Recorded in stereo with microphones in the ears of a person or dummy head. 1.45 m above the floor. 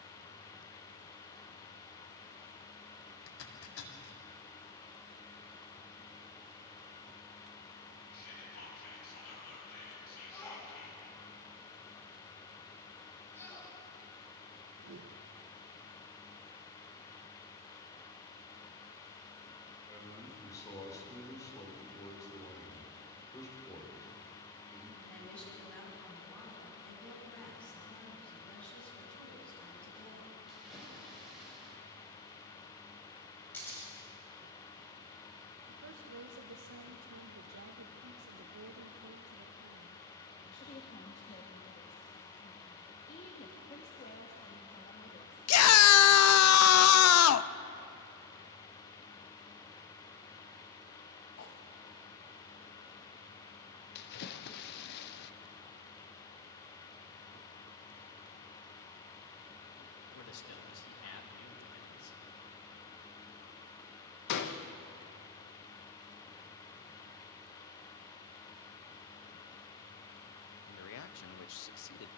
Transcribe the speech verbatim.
We saw a smooth slope towards the land. First quarter. Mm-hmm. And we stood out from the bottom and had grass, flowers, and bushes for tourists all together. The first rays of the sun turned the jagged peaks into golden coats of the pine. それでパンチの文化です。Ian has pretty square standing tall on the hills. Were the stones he had real diamonds? The reaction which succeeded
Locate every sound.
3.3 s a zipper: 75° left (ahead or behind), 2.5 m
8.1 s whispering: 50° left (ahead or behind), 9 m
10.3 s a shout: 15° left (ahead or behind), 3 m
14.8 s a whoosh: 60° right (ahead or behind), 0.9 m
19.9 s a man speaking: 20° left (ahead or behind), 5 m
25.0 s a woman speaking: 5° left (ahead or behind), 10 m
30.5 s a splash: 5° right (ahead or behind), 8 m
33.5 s a camera shutter: 10° left (ahead or behind), 8 m
35.7 s a woman speaking: 80° right, 1.2 m
40.5 s a woman speaking: 35° left (ahead or behind), 1.9 m
45.5 s a scream: 85° left, 0.6 m
51.4 s a whoosh: 60° left (ahead or behind), 2 m
54.0 s a splash: 55° left (ahead or behind), 1.0 m
60.1 s a man speaking: 80° left, 2 m
64.3 s a door slam: 60° left (ahead or behind), 1.1 m
70.7 s a man speaking: 75° left (ahead or behind), 0.7 m